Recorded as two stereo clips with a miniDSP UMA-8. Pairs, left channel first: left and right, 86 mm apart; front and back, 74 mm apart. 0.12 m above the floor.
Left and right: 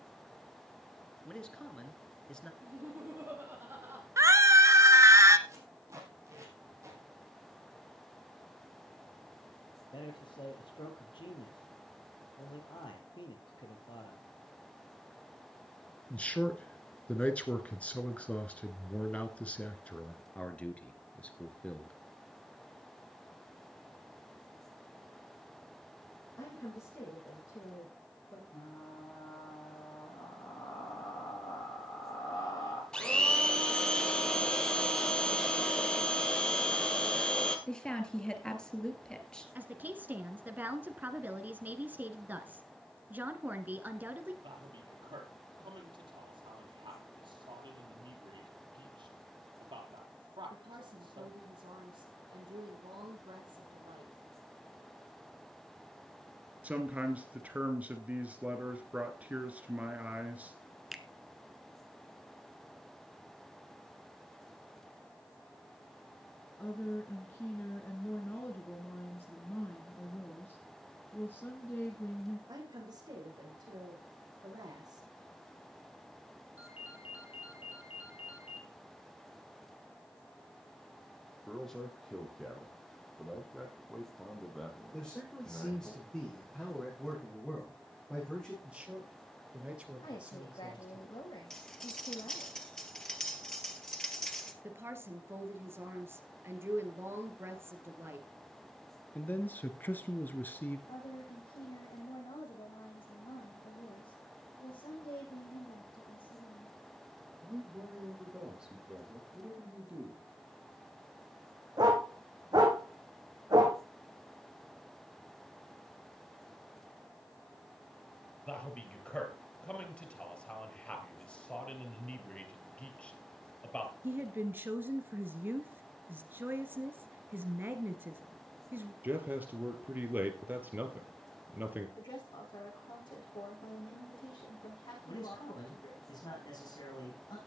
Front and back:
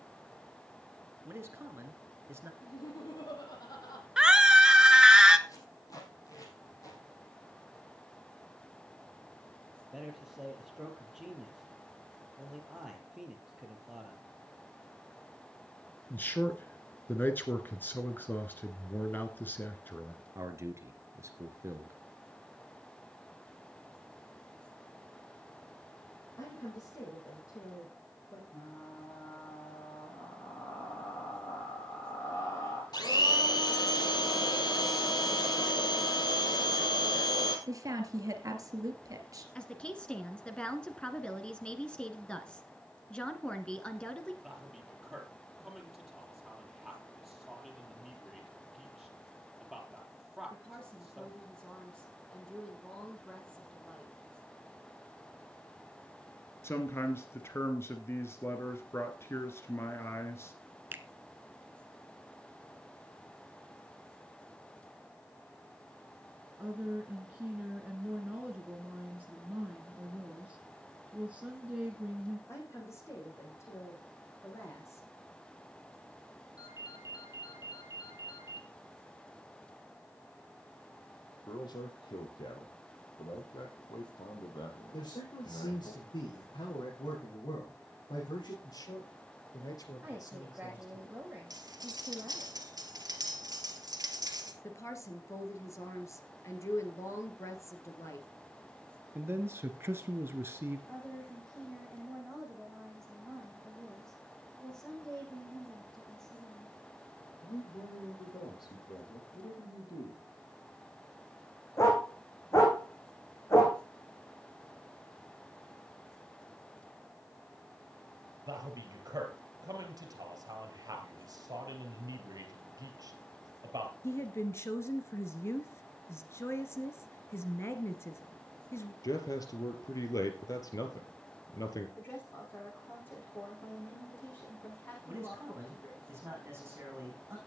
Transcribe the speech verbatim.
When it's common, it's not. It's better to say a stroke of genius. Only I, Phoenix, could have thought of. In short, the night's work had so exhausted and worn out this actor that our duty was fulfilled. I've come to stay with them to what? They found he had absolute pitch. As the case stands, the balance of probabilities may be stated thus. John Hornby undoubtedly... Barnaby Kirk, coming to tell us how an actor sodded and inebriated the beach. About that frack. The Carson folded his arms and drew in long breaths of delight. Sometimes the terms of these letters brought tears to my eyes. Other and keener and more knowledgeable minds than mine or yours will someday bring him. I've come to stay with him till the last. Girls are kill cattle, but I've got quite fond of that one. There certainly seems to be power at work in the world. By virtue, in short, the night's work. I assume the graduate will ring. He's too late. The parson folded his arms and drew in long breaths of delight. And then Sir Tristram was received. Other and keener and more knowledgeable minds than mine or yours will someday bring him back to us again. Don't worry over dogs, you graduate, whatever you do. That'll be Kirk, coming to tell us how unhappy his sodden and inebriated beach about. He had been chosen for his youth, his joyousness, his magnetism, his... Jeff has to work pretty late, but that's nothing. Nothing. The dress box I was haunted for by an invitation from Captain Walker. It's not necessarily...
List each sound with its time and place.
1.2 s a man speaking: 165° left, 1.7 m
2.6 s laughter: 25° right, 4 m
4.2 s a scream: 105° right, 1.2 m
5.5 s tape being pulled: 35° right, 4.5 m
9.9 s a man speaking: 95° left, 3 m
16.1 s a man speaking: 30° left, 1.5 m
20.4 s a man speaking: 160° left, 1.4 m
26.4 s a woman speaking: 40° left, 5.5 m
28.5 s frying: 50° left, 6.5 m
32.9 s a blender: 15° left, 2 m
37.7 s a woman speaking: 170° left, 2.5 m
39.5 s a woman speaking: 55° right, 1.3 m
44.4 s a man speaking: 90° right, 4 m
50.5 s a woman speaking: 80° right, 4.5 m
56.6 s a man speaking: 25° right, 1.7 m
60.9 s a finger snap: 175° right, 0.9 m
66.6 s a woman speaking: 130° left, 1.6 m
72.5 s a woman speaking: 50° right, 5.5 m
76.6 s a ringtone: 20° right, 2.5 m
81.5 s a man speaking: 5° left, 3.5 m
84.9 s a man speaking: 5° left, 5 m
88.6 s a man speaking: 15° right, 3 m
90.0 s a woman speaking: 110° left, 7 m
91.5 s cutlery clinking: 175° left, 1.7 m
94.6 s a woman speaking: 35° right, 2 m
99.2 s a man speaking: 145° left, 1.4 m
100.9 s a woman speaking: 85° left, 6 m
107.4 s a man speaking: 10° right, 5.5 m
111.8 s a dog barking: 50° right, 3.5 m
118.5 s a man speaking: 165° left, 3 m
124.0 s a woman speaking: 35° right, 1.6 m
129.0 s a man speaking: 25° right, 2 m
132.0 s a woman speaking: 65° left, 6.5 m
135.1 s a man speaking: 125° left, 7.5 m